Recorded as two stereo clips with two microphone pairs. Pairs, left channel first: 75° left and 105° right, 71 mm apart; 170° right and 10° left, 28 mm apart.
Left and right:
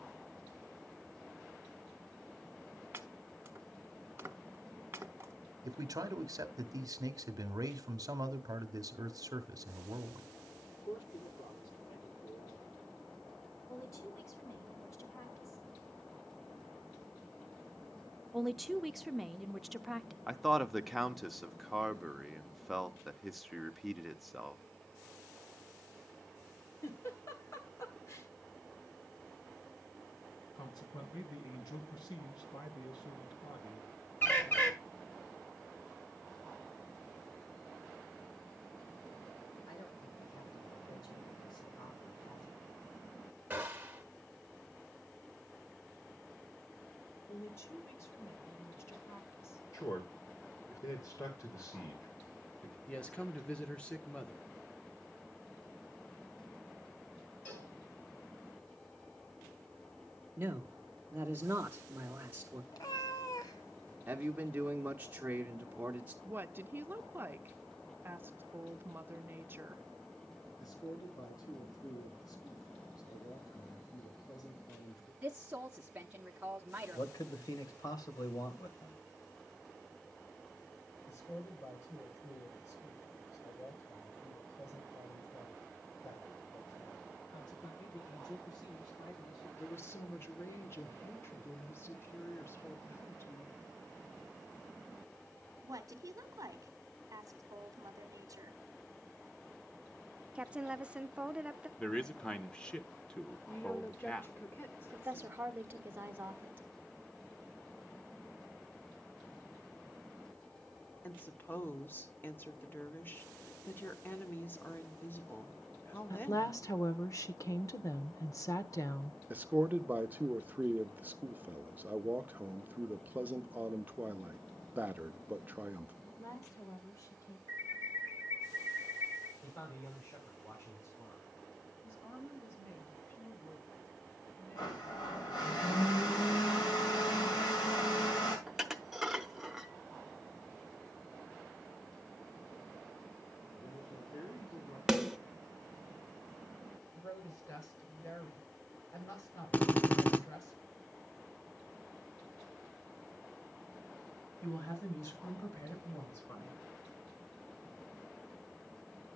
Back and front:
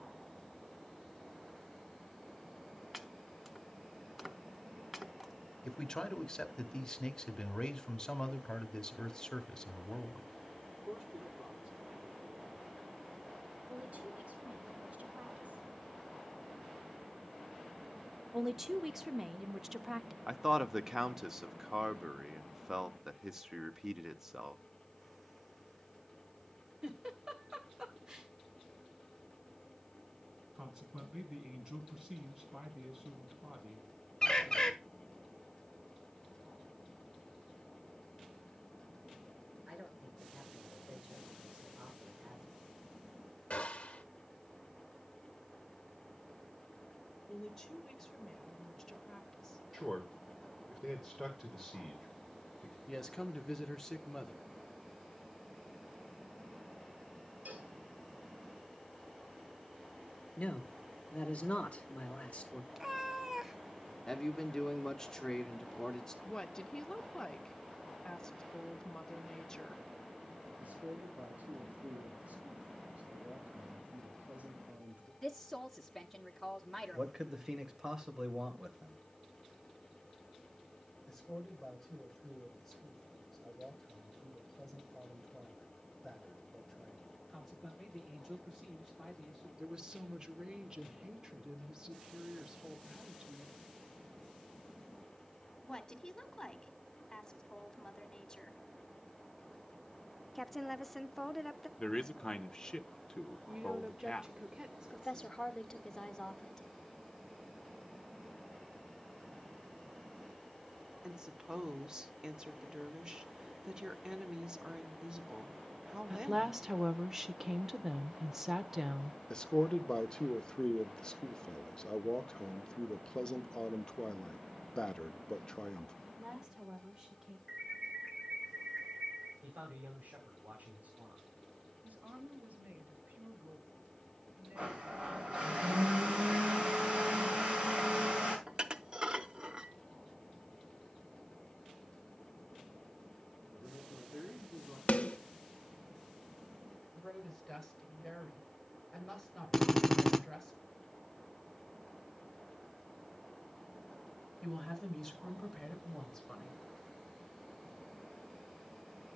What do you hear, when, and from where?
2.9 s chopping: 65° right, 1.2 m
5.6 s a man speaking: 105° right, 1.2 m
10.7 s a man speaking: 85° left, 10 m
13.7 s a woman speaking: 35° left, 2.5 m
18.3 s a woman speaking: 25° right, 0.7 m
20.3 s a man speaking: 25° right, 0.7 m
26.8 s a giggle: 65° left, 1.5 m
30.6 s a man speaking: 85° left, 3.5 m
34.2 s a bird: 130° left, 1.9 m
39.7 s a woman speaking: 75° left, 8 m
43.5 s a gunshot: 165° right, 1.2 m
47.3 s a woman speaking: 120° left, 1.8 m
49.7 s a man speaking: 100° left, 2 m
52.9 s a man speaking: 130° left, 0.8 m
57.5 s a cowbell: 15° left, 3 m
60.4 s a man speaking: 155° right, 1.0 m
62.7 s a cat meowing: 90° left, 1.2 m
64.1 s a man speaking: 125° right, 1.3 m
66.2 s a woman speaking: 120° right, 0.7 m
70.6 s a man speaking: 50° left, 4.5 m
75.2 s a woman speaking: 90° right, 1.0 m
76.9 s a man speaking: 80° left, 2 m
81.1 s a man speaking: 110° left, 7 m
87.3 s a man speaking: 100° left, 8 m
89.6 s a woman speaking: 60° left, 1.5 m
95.6 s a woman speaking: 110° right, 1.4 m
100.3 s a woman speaking: 85° right, 0.7 m
101.8 s a man speaking: 145° left, 1.0 m
103.5 s a woman speaking: 45° left, 1.2 m
104.8 s a woman speaking: 105° right, 1.3 m
111.0 s a woman speaking: 45° left, 1.0 m
116.1 s a woman speaking: 85° left, 1.0 m
119.3 s a man speaking: 140° right, 0.8 m
126.0 s a woman speaking: 75° left, 1.6 m
127.5 s an alarm: 100° left, 7 m
129.4 s a man speaking: 25° left, 3 m
131.8 s a woman speaking: 20° left, 3 m
134.6 s a blender: 70° left, 4.5 m
138.5 s dishes clattering: 25° right, 0.8 m
143.5 s a man speaking: 105° left, 4 m
144.9 s a snare drum: 175° left, 0.8 m
146.9 s a woman speaking: 115° left, 8 m
149.5 s a drill: 120° left, 0.6 m
154.4 s a woman speaking: 120° left, 5 m